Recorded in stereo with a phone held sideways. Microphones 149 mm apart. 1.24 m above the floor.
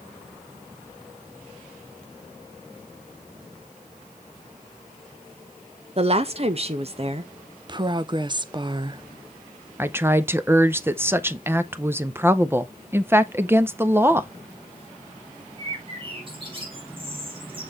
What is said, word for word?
The last time she was there. Progress bar. I tried to urge that such an act was improbable, in fact, against the law.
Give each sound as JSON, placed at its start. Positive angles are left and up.
{"t": 6.0, "sound": "a woman speaking", "side_deg": -40, "distance_m": 0.9}
{"t": 7.7, "sound": "a woman speaking", "side_deg": -30, "distance_m": 0.5}
{"t": 9.8, "sound": "a woman speaking", "side_deg": -15, "distance_m": 0.6}
{"t": 15.6, "sound": "a bird", "side_deg": -35, "distance_m": 2.0}